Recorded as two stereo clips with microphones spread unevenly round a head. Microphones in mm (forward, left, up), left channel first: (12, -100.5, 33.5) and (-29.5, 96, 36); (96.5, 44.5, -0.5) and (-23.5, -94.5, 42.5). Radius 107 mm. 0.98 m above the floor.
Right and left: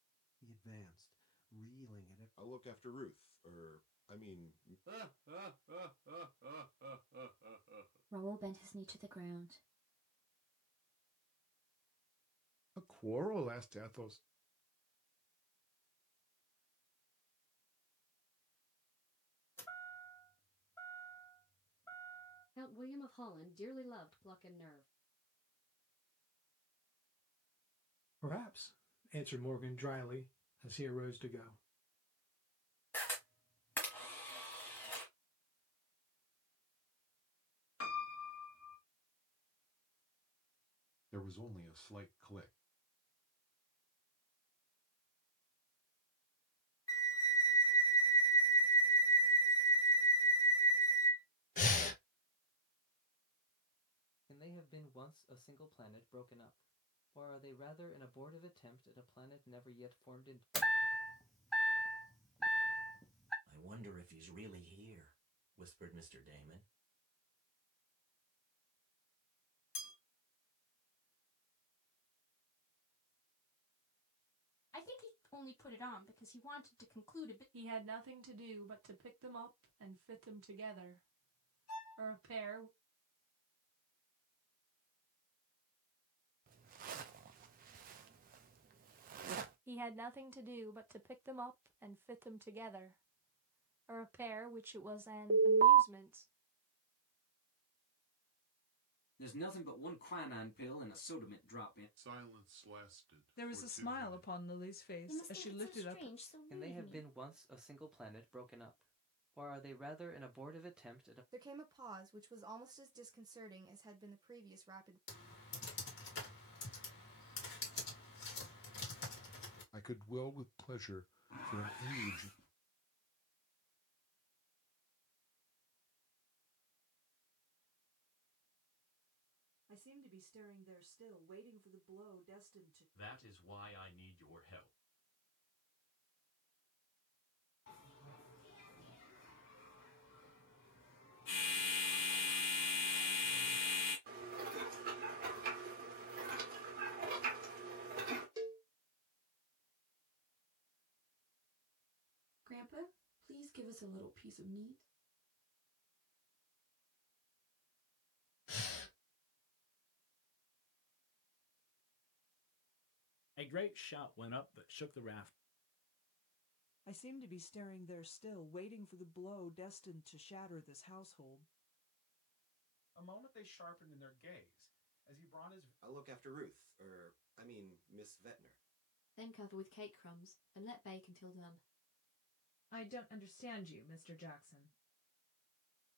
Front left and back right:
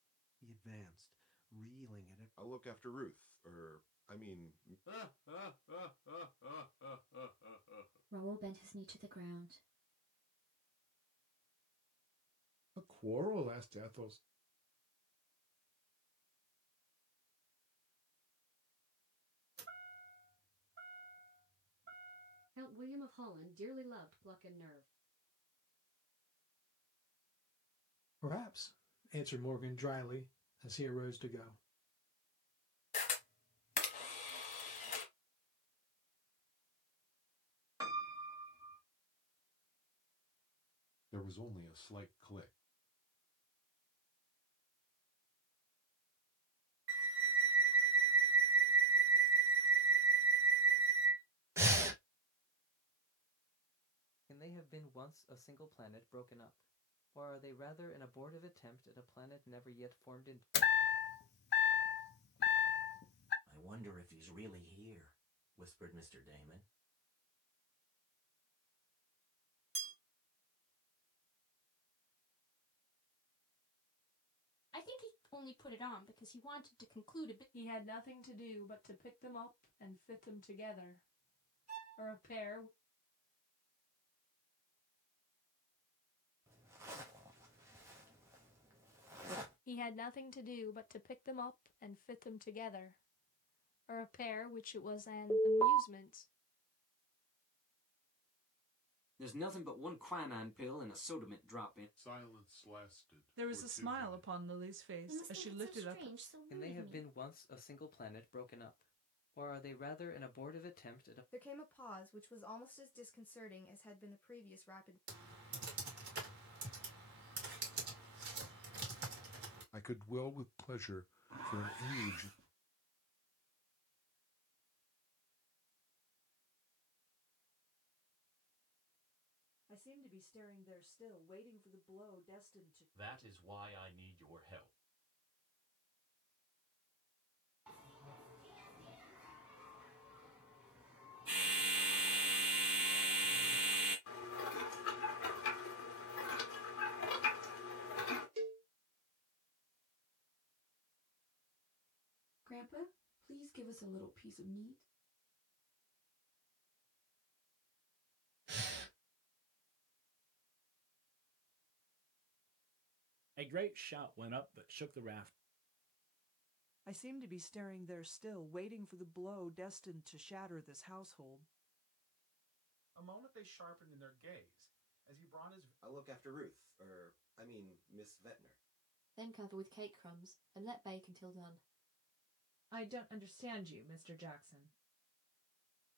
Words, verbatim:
He advanced, reeling at it. I'll look after Ruth, or, I mean... Raoul bent his knee to the ground. A quarrel? Asked Athos. Count William of Holland dearly loved pluck and nerve. Perhaps, answered Morgan dryly, as he arose to go. There was only a slight click. Can they have been once a single planet broken up? Or are they rather an abortive attempt at a planet never yet formed into... I wonder if he's really here, whispered Mister Damon. I think he only put it on because he wanted to conclude a bit. He had nothing to do but to pick them up and fit them together. Or a pair. He had nothing to do but to pick them up and fit them together, or a pair which it was an amusement. There's nothing but one quinine pill and a soda mint drop in. Silence lasted. There was a smile upon Lily's face as she lifted up. Can they have been once a single planet broken up? Or are they rather an abortive attempt at a... There came a pause which was almost as disconcerting as had been the previous rapid... I could dwell with pleasure for an age. I seem to be staring there still, waiting for the blow destined to... That is why I need your help. Grandpa, please give us a little piece of meat. A great shout went up that shook the raft. I seem to be staring there still, waiting for the blow destined to shatter this household. A moment they sharpened in their gaze, as he brought his... I'll look after Ruth, or, I mean, Miss Vettner. Then cover with cake crumbs, and let bake until done. I don't understand you, Mister Jackson.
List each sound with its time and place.
0.4 s a man speaking: 20° right, 0.9 m
2.4 s a man speaking: 20° right, 0.7 m
4.9 s laughter: 55° left, 1.1 m
8.1 s a woman speaking: 175° left, 0.9 m
12.8 s a man speaking: 175° right, 0.6 m
19.6 s a chime: 150° right, 1.0 m
22.6 s a woman speaking: 150° right, 0.8 m
28.2 s a man speaking: straight ahead, 0.8 m
32.9 s a camera shutter: straight ahead, 1.0 m
37.8 s a piano: 55° right, 1.3 m
41.1 s a man speaking: 5° left, 1.0 m
46.9 s a flute: 155° right, 0.5 m
51.6 s breathing: 45° right, 0.9 m
54.3 s a man speaking: 15° right, 0.7 m
60.5 s a chime: 10° left, 0.6 m
63.5 s a man speaking: 145° left, 1.5 m
69.8 s a bell: 75° right, 1.8 m
74.7 s a woman speaking: 5° right, 1.4 m
77.5 s a woman speaking: 90° left, 1.1 m
81.7 s a violin: 90° right, 1.4 m
86.5 s a zipper: 150° left, 0.6 m
89.7 s a woman speaking: 20° left, 0.6 m
95.3 s an alarm: 105° left, 1.2 m
99.2 s a man speaking: 40° right, 1.8 m
102.0 s a man speaking: 130° left, 1.3 m
103.4 s a woman speaking: 115° right, 0.8 m
105.1 s a woman speaking: 125° right, 1.1 m
106.5 s a man speaking: 15° left, 0.9 m
111.3 s a woman speaking: 65° left, 0.8 m
115.1 s typing on a keyboard: 105° right, 1.7 m
119.7 s a man speaking: 10° right, 0.5 m
121.3 s a zipper: 125° right, 2 m
129.7 s a woman speaking: 120° left, 1.3 m
132.9 s a man speaking: 60° right, 1.8 m
137.7 s a bell: 60° right, 1.2 m
144.1 s dishes clattering: 55° left, 1.4 m
148.4 s a cowbell: 165° left, 0.9 m
152.5 s a woman speaking: 130° left, 1.7 m
158.5 s breathing: 100° right, 1.0 m
163.4 s a man speaking: 85° right, 0.6 m
166.9 s a woman speaking: 30° right, 0.5 m
172.9 s a man speaking: 120° right, 1.9 m
175.8 s a man speaking: 150° left, 1.2 m
179.2 s a woman speaking: 60° right, 1.1 m
182.7 s a woman speaking: 55° right, 0.9 m